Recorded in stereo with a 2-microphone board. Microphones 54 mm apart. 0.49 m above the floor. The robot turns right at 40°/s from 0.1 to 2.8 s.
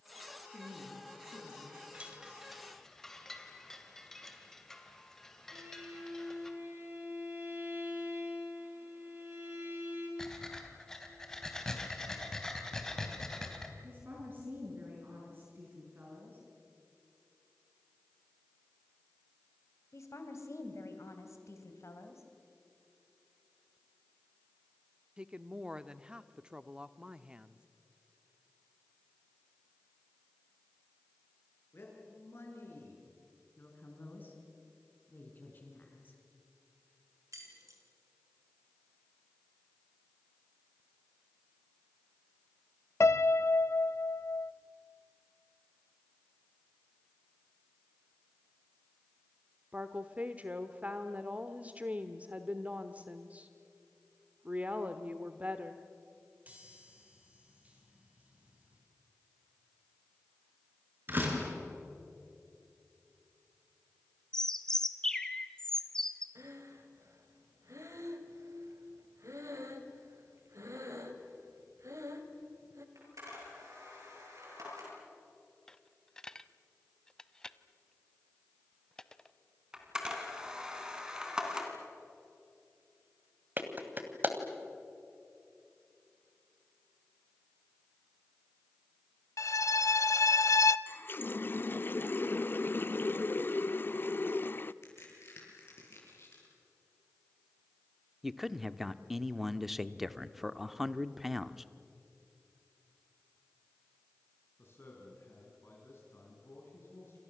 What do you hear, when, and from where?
0.5 s a woman speaking: 85° right, 7.5 m; by 1.8 s 35° right, 7.5 m
1.9 s a chime: 25° right, 2.5 m; by 6.5 s 10° left, 2.5 m
5.5 s a violin: 45° right (ahead or behind), 6 m
10.2 s breathing: 10° left (ahead or behind), 3 m
13.8 s a woman speaking: 45° right (ahead or behind), 6.5 m
19.9 s a woman speaking: 65° left (ahead or behind), 3 m
25.2 s a woman speaking: 20° right (ahead or behind), 0.7 m
31.7 s a man speaking: 55° left (ahead or behind), 7.5 m
33.6 s a woman speaking: 35° left (ahead or behind), 5.5 m
37.3 s keys jangling: 85° right, 4 m
43.0 s a piano: 70° left (ahead or behind), 0.7 m
49.7 s a woman speaking: 25° right (ahead or behind), 1.0 m
56.5 s a chime: 30° right (ahead or behind), 5 m
61.1 s a door slam: 40° right (ahead or behind), 4.5 m
64.3 s a bird: 10° left (ahead or behind), 1.3 m
66.3 s breathing: 70° right (ahead or behind), 2 m
73.0 s a camera shutter: 85° right, 9.5 m
75.7 s a dropped coin: 15° left (ahead or behind), 0.7 m
79.7 s a camera shutter: 15° right (ahead or behind), 3.5 m
83.6 s a clap: 40° right (ahead or behind), 2 m
89.4 s a violin: 75° left (ahead or behind), 0.6 m
90.9 s a running tap: 40° left (ahead or behind), 0.6 m
94.8 s a crack: 50° left (ahead or behind), 8 m
98.2 s a man speaking: 5° right (ahead or behind), 0.8 m
104.6 s a man speaking: 50° left (ahead or behind), 5.5 m